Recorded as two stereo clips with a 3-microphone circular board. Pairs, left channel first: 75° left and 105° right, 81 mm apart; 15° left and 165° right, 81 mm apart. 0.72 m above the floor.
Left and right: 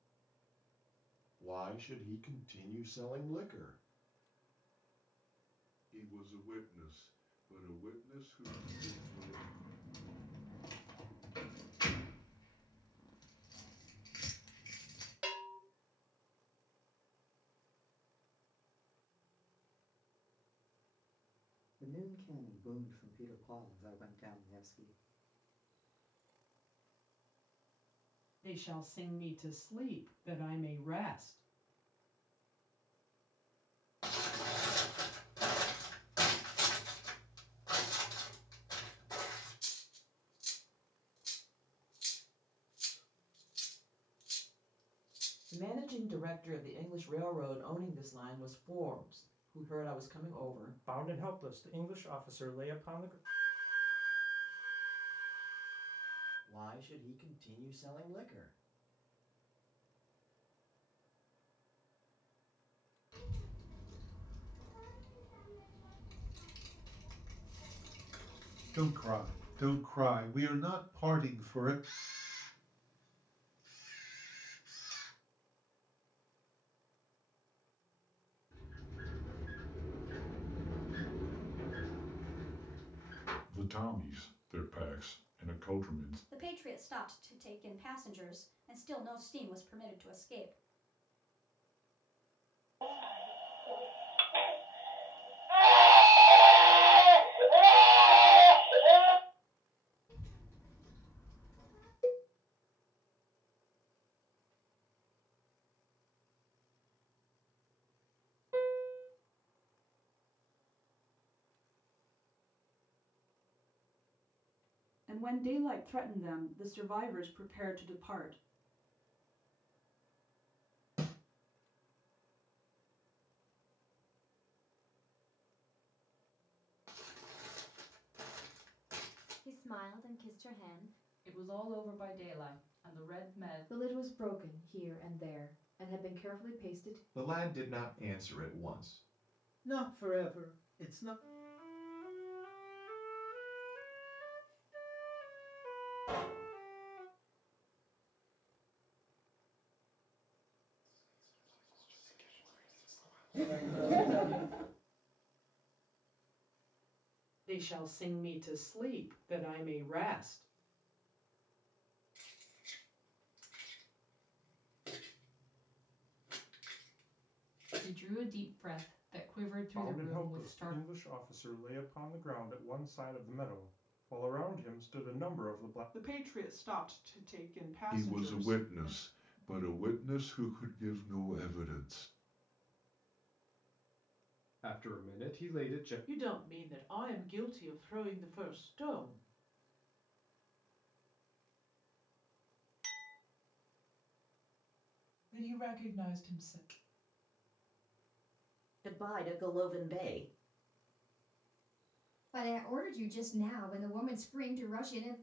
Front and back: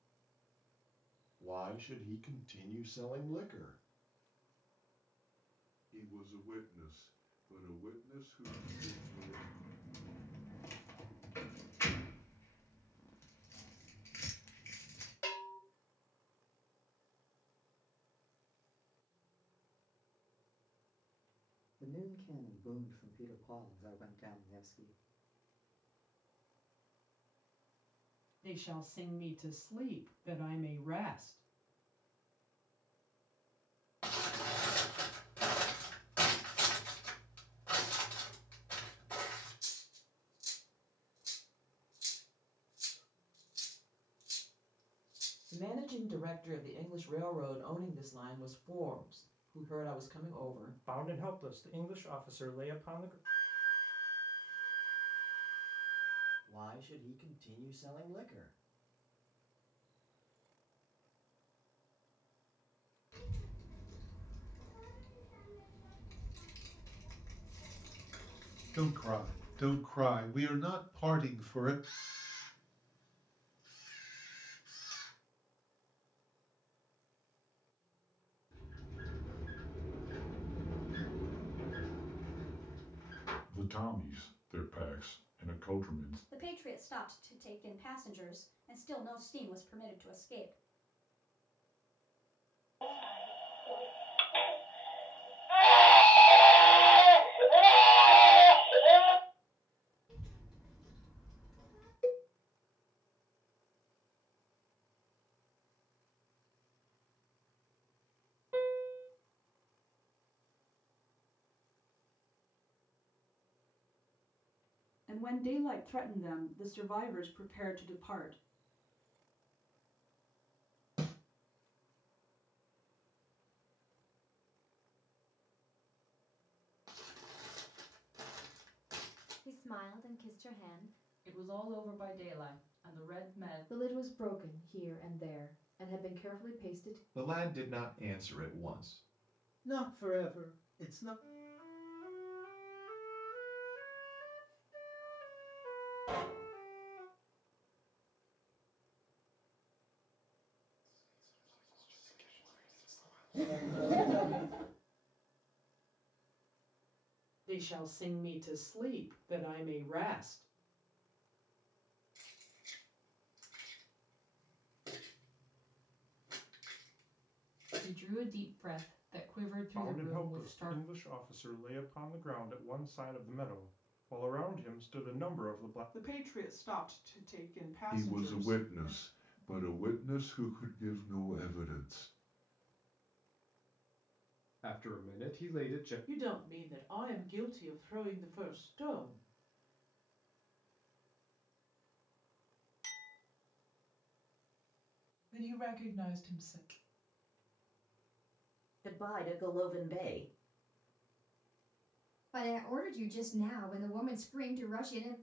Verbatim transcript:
Why should he continue selling liquor? He was a witness, but a witness who The noon cannon boomed from Peter Paul as I went down the Nevsky. They shall sing me to sleep, that I may rest. The managing director of the English railroad owning this line was Forbes, who heard I was coming over. Bound and helpless, the English officer lay upon the ground. Why should he continue selling liquor? Don't cry, don't cry. We are not parting forever. The Tommies, their packs, and a Coulterman's. The Patriot stopped to take in passengers, and still no steam was permitted to escape. And when daylight threatened them, the survivors prepared to depart. He smiled and kissed her hand. It was all over by daylight, and the red med... The lid was broken here and there, and had been carefully pasted. The lad did not answer at once. Not forever. It's not... They shall sing me to sleep, that I may rest. He drew a deep breath that quivered through Bound the room with stark... The English officer lay upon the ground at one side of the meadow, while around him stood a number of the black... The Patriot stopped to take in passengers. He was a witness, but a witness who could give no evidence. After a minute, he laid it gently. You don't mean that I am guilty of throwing the first stone? Then he recognized himself. Goodbye to Golovin Bay. But I ordered you just now when the woman screamed to rush in and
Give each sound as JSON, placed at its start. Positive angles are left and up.
{"t": 1.4, "sound": "a man speaking", "azimuth_deg": 160, "distance_m": 0.9}
{"t": 5.9, "sound": "a man speaking", "azimuth_deg": 180, "distance_m": 0.9}
{"t": 8.4, "sound": "keys jangling", "azimuth_deg": 65, "distance_m": 0.5}
{"t": 15.2, "sound": "a bell", "azimuth_deg": -35, "distance_m": 0.7}
{"t": 21.8, "sound": "a man speaking", "azimuth_deg": 45, "distance_m": 1.2}
{"t": 28.4, "sound": "a woman speaking", "azimuth_deg": 135, "distance_m": 1.8}
{"t": 34.0, "sound": "crumpling", "azimuth_deg": 80, "distance_m": 1.4}
{"t": 39.6, "sound": "a dropped coin", "azimuth_deg": 155, "distance_m": 0.8}
{"t": 45.5, "sound": "a woman speaking", "azimuth_deg": -145, "distance_m": 0.8}
{"t": 50.9, "sound": "a man speaking", "azimuth_deg": -125, "distance_m": 0.6}
{"t": 53.2, "sound": "a flute", "azimuth_deg": 65, "distance_m": 1.4}
{"t": 56.5, "sound": "a man speaking", "azimuth_deg": 170, "distance_m": 1.2}
{"t": 63.1, "sound": "a child speaking", "azimuth_deg": 60, "distance_m": 1.2}
{"t": 68.8, "sound": "a man speaking", "azimuth_deg": -80, "distance_m": 0.6}
{"t": 71.8, "sound": "a camera shutter", "azimuth_deg": 35, "distance_m": 0.9}
{"t": 78.5, "sound": "a sliding door", "azimuth_deg": 30, "distance_m": 0.9}
{"t": 83.5, "sound": "a man speaking", "azimuth_deg": -15, "distance_m": 0.7}
{"t": 86.3, "sound": "a woman speaking", "azimuth_deg": -25, "distance_m": 1.0}
{"t": 92.8, "sound": "a baby crying", "azimuth_deg": -60, "distance_m": 0.5}
{"t": 100.1, "sound": "a child speaking", "azimuth_deg": 115, "distance_m": 0.8}
{"t": 102.0, "sound": "a cowbell", "azimuth_deg": 85, "distance_m": 0.9}
{"t": 108.5, "sound": "a piano", "azimuth_deg": -130, "distance_m": 0.6}
{"t": 115.1, "sound": "a woman speaking", "azimuth_deg": -45, "distance_m": 0.8}
{"t": 121.0, "sound": "a snare drum", "azimuth_deg": -155, "distance_m": 1.0}
{"t": 126.9, "sound": "crumpling", "azimuth_deg": -150, "distance_m": 0.5}
{"t": 129.4, "sound": "a woman speaking", "azimuth_deg": 55, "distance_m": 0.7}
{"t": 131.2, "sound": "a woman speaking", "azimuth_deg": 125, "distance_m": 1.5}
{"t": 133.7, "sound": "a woman speaking", "azimuth_deg": 45, "distance_m": 0.7}
{"t": 137.2, "sound": "a man speaking", "azimuth_deg": 145, "distance_m": 0.8}
{"t": 139.7, "sound": "a man speaking", "azimuth_deg": 30, "distance_m": 0.6}
{"t": 141.2, "sound": "a flute", "azimuth_deg": -5, "distance_m": 0.6}
{"t": 146.1, "sound": "knocking", "azimuth_deg": 115, "distance_m": 1.5}
{"t": 150.8, "sound": "whispering", "azimuth_deg": 45, "distance_m": 0.5}
{"t": 153.3, "sound": "laughter", "azimuth_deg": -160, "distance_m": 1.1}
{"t": 157.5, "sound": "a woman speaking", "azimuth_deg": 180, "distance_m": 0.9}
{"t": 162.2, "sound": "keys jangling", "azimuth_deg": -175, "distance_m": 1.1}
{"t": 167.8, "sound": "a woman speaking", "azimuth_deg": 160, "distance_m": 1.5}
{"t": 169.8, "sound": "a man speaking", "azimuth_deg": 85, "distance_m": 0.6}
{"t": 175.9, "sound": "a woman speaking", "azimuth_deg": -30, "distance_m": 0.8}
{"t": 177.9, "sound": "a man speaking", "azimuth_deg": -15, "distance_m": 0.5}
{"t": 184.6, "sound": "a man speaking", "azimuth_deg": 40, "distance_m": 0.5}
{"t": 186.1, "sound": "a woman speaking", "azimuth_deg": 180, "distance_m": 1.0}
{"t": 192.8, "sound": "a clink", "azimuth_deg": -15, "distance_m": 0.7}
{"t": 195.3, "sound": "a woman speaking", "azimuth_deg": 85, "distance_m": 1.5}
{"t": 196.7, "sound": "a finger snap", "azimuth_deg": 130, "distance_m": 1.5}
{"t": 198.8, "sound": "a woman speaking", "azimuth_deg": -15, "distance_m": 0.6}
{"t": 202.3, "sound": "a woman speaking", "azimuth_deg": 95, "distance_m": 1.6}